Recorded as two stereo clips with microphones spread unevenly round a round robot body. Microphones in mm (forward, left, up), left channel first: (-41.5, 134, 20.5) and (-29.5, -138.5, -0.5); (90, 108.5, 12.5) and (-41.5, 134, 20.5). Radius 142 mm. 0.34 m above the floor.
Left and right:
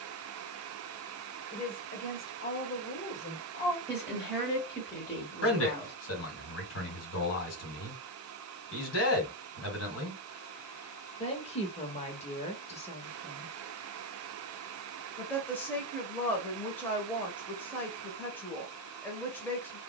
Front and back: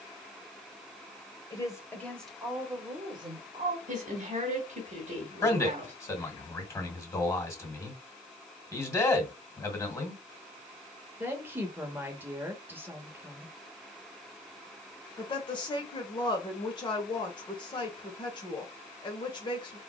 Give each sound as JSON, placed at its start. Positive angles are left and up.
{"t": 1.5, "sound": "a woman speaking", "azimuth_deg": 35, "distance_m": 1.8}
{"t": 3.9, "sound": "a woman speaking", "azimuth_deg": 175, "distance_m": 1.7}
{"t": 5.4, "sound": "a man speaking", "azimuth_deg": 50, "distance_m": 2.0}
{"t": 11.2, "sound": "a woman speaking", "azimuth_deg": 115, "distance_m": 1.2}
{"t": 15.2, "sound": "a woman speaking", "azimuth_deg": 5, "distance_m": 1.0}